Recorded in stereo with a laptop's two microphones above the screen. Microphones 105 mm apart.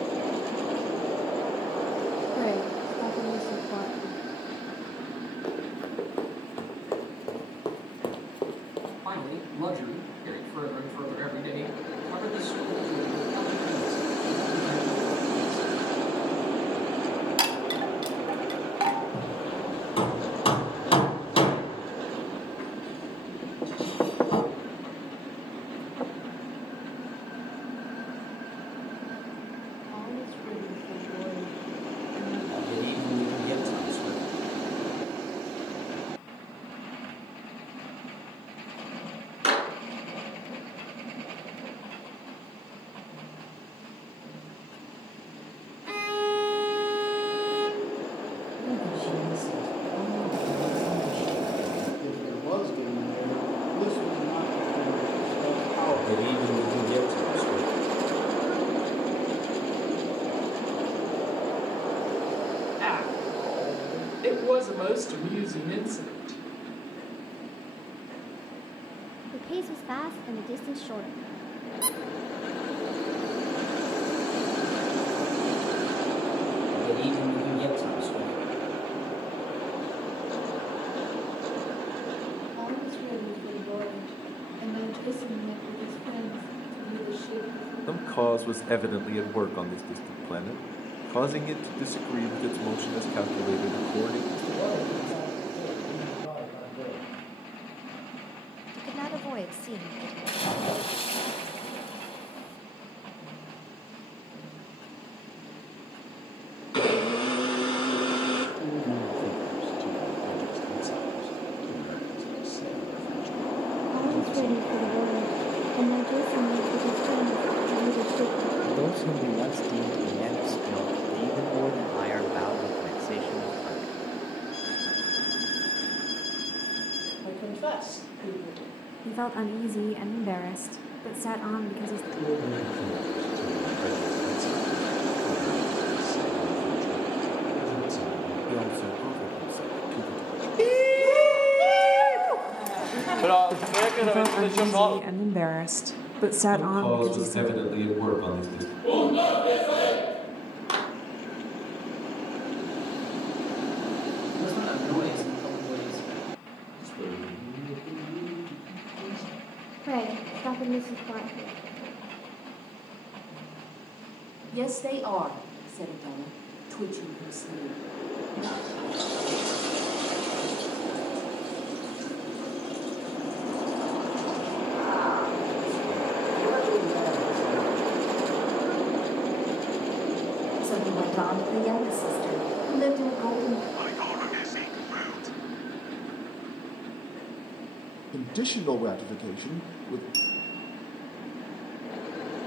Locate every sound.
2.4 s a woman speaking: 35° left (ahead or behind), 1.1 m
5.4 s running footsteps: 10° left (ahead or behind), 2 m; by 8.9 s 60° left (ahead or behind), 1.6 m
9.1 s a man speaking: 40° right (ahead or behind), 8 m
17.4 s a chime: 55° right (ahead or behind), 1.5 m
19.1 s hammering: 65° left (ahead or behind), 2.5 m
23.4 s knocking: 15° left (ahead or behind), 1.3 m
29.9 s a woman speaking: 15° left (ahead or behind), 1.4 m
32.5 s a man speaking: 30° right (ahead or behind), 4.5 m
39.4 s a clap: 75° right (ahead or behind), 7.5 m
45.9 s a violin: 15° right (ahead or behind), 1.1 m
48.6 s a woman speaking: 55° right (ahead or behind), 4.5 m
50.3 s boiling: 50° right (ahead or behind), 4 m
52.0 s a man speaking: 55° left (ahead or behind), 1.8 m
55.9 s a man speaking: 25° left (ahead or behind), 3 m
62.8 s a woman speaking: 35° right (ahead or behind), 3 m
69.3 s a woman speaking: 5° right (ahead or behind), 0.6 m
71.8 s a squeak: 45° right (ahead or behind), 0.7 m
76.7 s a man speaking: 65° right (ahead or behind), 7.5 m
82.5 s a woman speaking: 70° right (ahead or behind), 2 m
87.9 s a man speaking: 20° left (ahead or behind), 1.0 m
94.3 s a man speaking: 50° left (ahead or behind), 3.5 m
98.7 s a woman speaking: 10° left (ahead or behind), 0.7 m
100.3 s a splash: 70° left (ahead or behind), 2.5 m
106.7 s a blender: 45° left (ahead or behind), 4 m
108.6 s a man speaking: 70° left (ahead or behind), 1.0 m
113.9 s a woman speaking: 65° right (ahead or behind), 0.7 m
118.7 s a man speaking: 5° left (ahead or behind), 0.6 m
124.5 s a violin: 65° right (ahead or behind), 7 m
127.2 s a woman speaking: 60° left (ahead or behind), 3.5 m
129.1 s a woman speaking: 20° left (ahead or behind), 0.7 m
132.1 s a man speaking: 30° left (ahead or behind), 2.5 m
138.5 s a man speaking: 20° right (ahead or behind), 1.2 m
140.6 s a shout: 5° left (ahead or behind), 0.6 m
144.0 s a woman speaking: 25° right (ahead or behind), 0.6 m
146.5 s a man speaking: 75° left (ahead or behind), 5 m
148.8 s a shout: 65° left (ahead or behind), 1.0 m
150.7 s a clap: 80° right, 2.0 m
154.3 s a man speaking: 50° right (ahead or behind), 6.5 m
156.8 s a man speaking: 75° right (ahead or behind), 5.5 m
159.9 s a woman speaking: 15° left (ahead or behind), 1.0 m
164.5 s a woman speaking: 25° right (ahead or behind), 1.6 m
168.3 s a toilet flushing: 65° right (ahead or behind), 7.5 m
174.7 s a man speaking: 60° right (ahead or behind), 3.5 m
180.6 s a woman speaking: 10° left (ahead or behind), 2.5 m
183.8 s whispering: 30° right (ahead or behind), 0.6 m
188.1 s a man speaking: 50° left (ahead or behind), 1.0 m
190.1 s a clink: 40° left (ahead or behind), 1.6 m